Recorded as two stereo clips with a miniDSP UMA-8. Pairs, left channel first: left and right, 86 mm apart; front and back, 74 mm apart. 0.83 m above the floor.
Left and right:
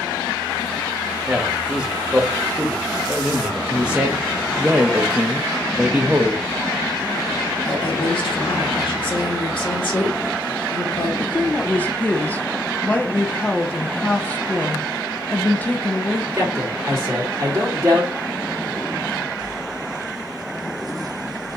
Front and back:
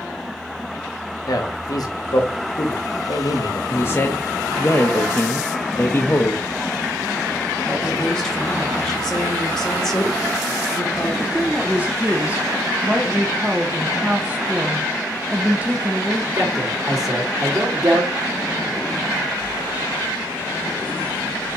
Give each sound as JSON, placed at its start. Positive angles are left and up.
{"t": 1.3, "sound": "a man speaking", "azimuth_deg": -10, "distance_m": 1.0}
{"t": 3.7, "sound": "a man speaking", "azimuth_deg": -25, "distance_m": 0.6}
{"t": 7.7, "sound": "a woman speaking", "azimuth_deg": 80, "distance_m": 2.0}
{"t": 11.2, "sound": "a woman speaking", "azimuth_deg": 135, "distance_m": 0.9}
{"t": 16.3, "sound": "a man speaking", "azimuth_deg": -145, "distance_m": 3.0}
{"t": 19.4, "sound": "crumpling", "azimuth_deg": -65, "distance_m": 1.0}